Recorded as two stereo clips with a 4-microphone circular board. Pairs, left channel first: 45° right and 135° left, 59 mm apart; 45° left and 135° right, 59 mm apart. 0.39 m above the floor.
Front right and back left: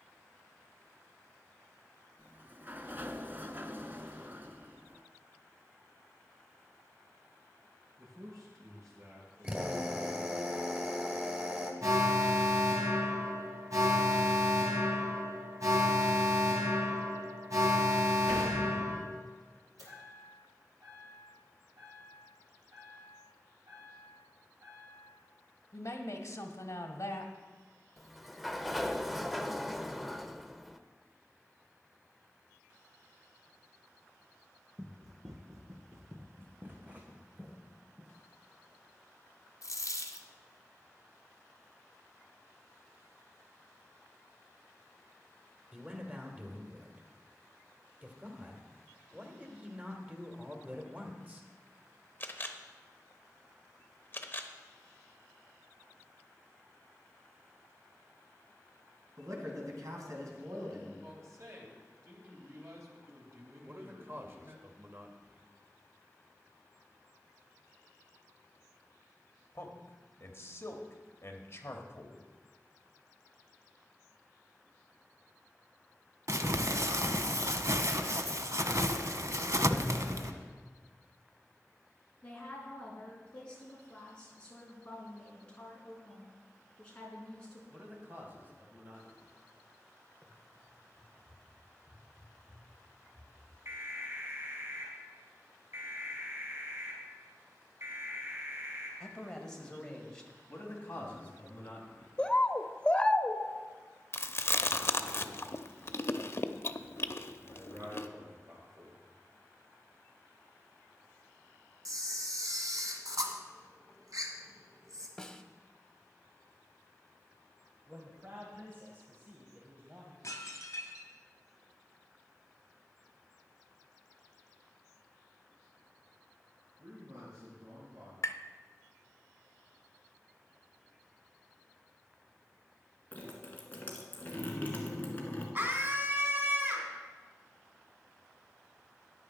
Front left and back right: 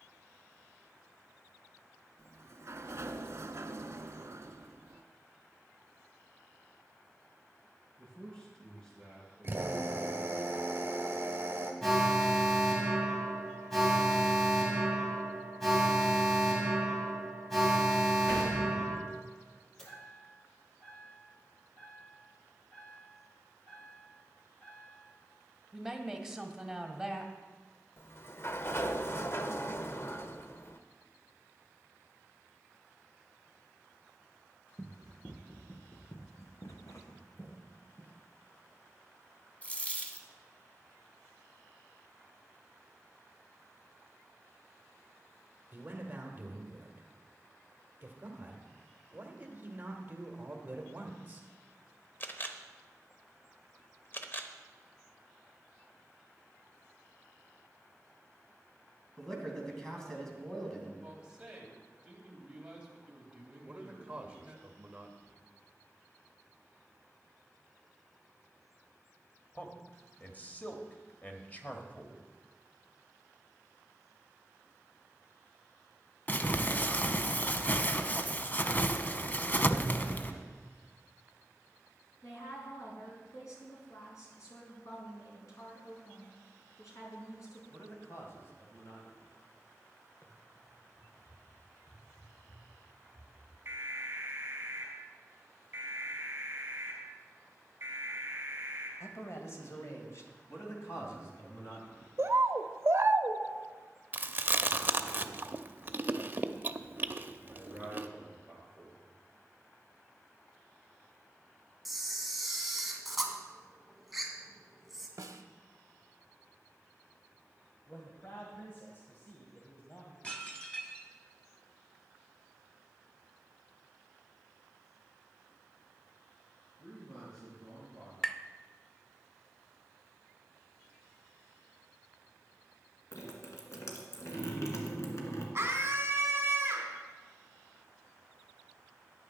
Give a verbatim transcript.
You may make something out of that. He went about doing good. If God, why did he not do all good at once? The liquor that the calf's head is boiled in. Well, say, didn't you realize what you were doing? What are the causes of monotony? Punk and silk and charcoal. They had, however, placed in the flask a sort of bung made of tarred oak wood, which had been used to. What are the causes of monotony? Apparatus is arranged. What are the causes of monotony? When the proud princess perceived that he was not her. Three months have gone by.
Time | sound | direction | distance
2.2 | a sliding door | 170° right | 0.7 m
8.0 | a man speaking | 120° left | 6 m
9.4 | a drill | 175° right | 1.9 m
11.8 | an alarm | 130° left | 2.5 m
18.3 | a sliding door | 120° left | 4.5 m
19.8 | a chime | 125° left | 5.5 m
25.7 | a woman speaking | 50° right | 1.4 m
28.0 | a sliding door | 45° left | 0.6 m
34.8 | running footsteps | 130° left | 1.5 m
39.6 | a dropped coin | 20° right | 1.2 m
45.7 | a man speaking | straight behind | 1.8 m
52.2 | a camera shutter | straight ahead | 0.9 m
59.2 | a man speaking | 125° left | 3 m
61.0 | a man speaking | 150° left | 2.5 m
63.6 | a man speaking | 165° left | 1.2 m
69.5 | a man speaking | 10° right | 1.4 m
76.3 | crumpling | 100° left | 0.7 m
82.2 | a woman speaking | 25° left | 4.5 m
87.7 | a man speaking | 80° left | 2.5 m
90.2 | running footsteps | 95° left | 3 m
93.7 | an alarm | 170° left | 5 m
99.0 | a man speaking | 30° left | 1.9 m
100.5 | a man speaking | 15° left | 3 m
102.2 | a bird | 115° right | 0.6 m
104.1 | chewing | 85° right | 0.5 m
107.5 | a man speaking | 120° left | 4.5 m
111.8 | a camera shutter | 135° left | 1.6 m
115.2 | a snare drum | 125° right | 0.7 m
117.9 | a man speaking | 85° left | 1.7 m
120.2 | dishes clattering | 25° right | 1.4 m
126.8 | a man speaking | 125° left | 4.5 m
128.2 | tapping | 35° right | 0.6 m
133.1 | dripping | 15° left | 1.9 m
135.6 | a scream | 175° left | 3.5 m